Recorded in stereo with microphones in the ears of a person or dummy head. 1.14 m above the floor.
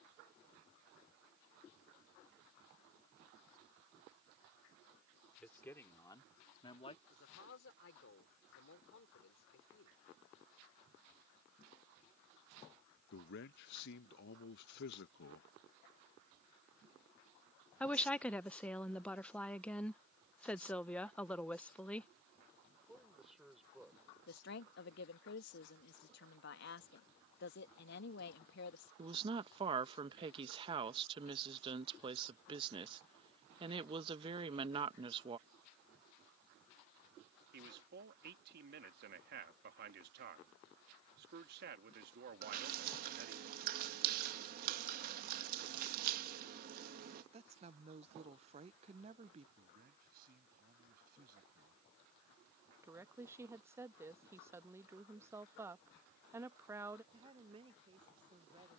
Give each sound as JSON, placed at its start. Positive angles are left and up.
{"t": 5.4, "sound": "a man speaking", "side_deg": 15}
{"t": 7.1, "sound": "a man speaking", "side_deg": 80}
{"t": 13.1, "sound": "a man speaking", "side_deg": 70}
{"t": 17.8, "sound": "a woman speaking", "side_deg": 10}
{"t": 22.8, "sound": "a man speaking", "side_deg": 0}
{"t": 24.3, "sound": "a woman speaking", "side_deg": 55}
{"t": 29.0, "sound": "a woman speaking", "side_deg": -25}
{"t": 37.5, "sound": "a man speaking", "side_deg": -50}
{"t": 42.4, "sound": "dripping", "side_deg": -50}
{"t": 47.3, "sound": "a woman speaking", "side_deg": -35}
{"t": 49.6, "sound": "a man speaking", "side_deg": -50}
{"t": 52.8, "sound": "a woman speaking", "side_deg": -20}
{"t": 57.1, "sound": "a woman speaking", "side_deg": -25}